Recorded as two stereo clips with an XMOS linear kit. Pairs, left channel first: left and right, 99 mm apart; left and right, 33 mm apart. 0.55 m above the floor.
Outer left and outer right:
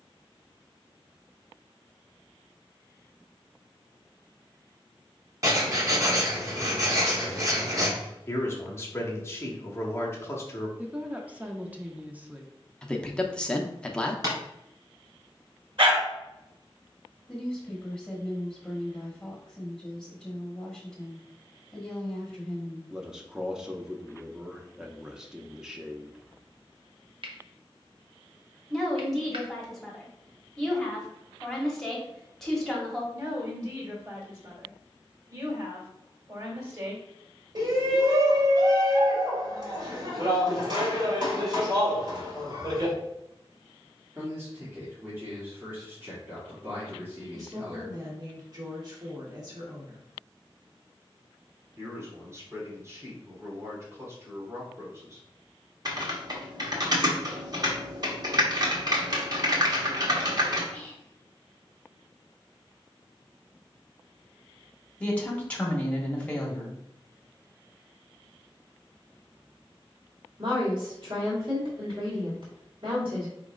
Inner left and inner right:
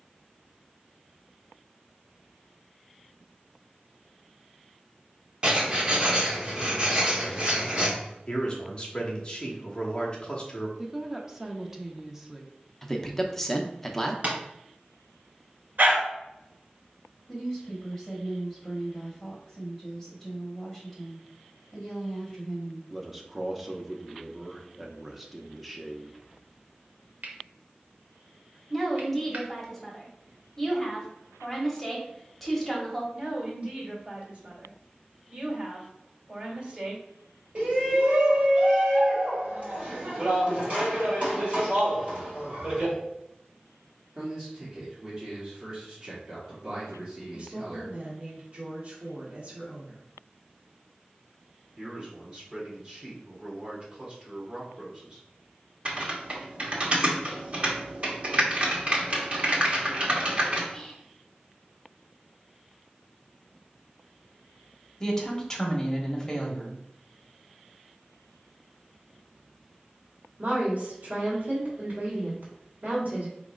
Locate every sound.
5.4 s writing: 35° right (ahead or behind), 1.1 m
8.3 s a man speaking: 25° left (ahead or behind), 1.0 m
10.8 s a woman speaking: 15° right (ahead or behind), 0.6 m
12.8 s a man speaking: 10° left (ahead or behind), 0.6 m
14.2 s tapping: 45° right (ahead or behind), 1.9 m
15.8 s a dog barking: 70° right (ahead or behind), 1.5 m
17.3 s a woman speaking: 5° left (ahead or behind), 1.4 m
22.9 s a man speaking: 5° right (ahead or behind), 0.7 m
27.2 s cutlery clinking: 60° right (ahead or behind), 0.8 m
28.7 s a woman speaking: 5° left (ahead or behind), 1.5 m
33.1 s a woman speaking: 45° right (ahead or behind), 2 m
37.5 s a shout: 50° right (ahead or behind), 2.5 m
44.1 s a man speaking: 25° right (ahead or behind), 1.5 m
47.3 s a woman speaking: 40° right (ahead or behind), 1.2 m
51.8 s a man speaking: 30° right (ahead or behind), 1.9 m
55.9 s typing on a keyboard: 45° right (ahead or behind), 1.2 m
60.7 s whispering: 15° left (ahead or behind), 1.1 m
65.0 s a woman speaking: 15° left (ahead or behind), 1.2 m
70.4 s a woman speaking: 55° right (ahead or behind), 1.8 m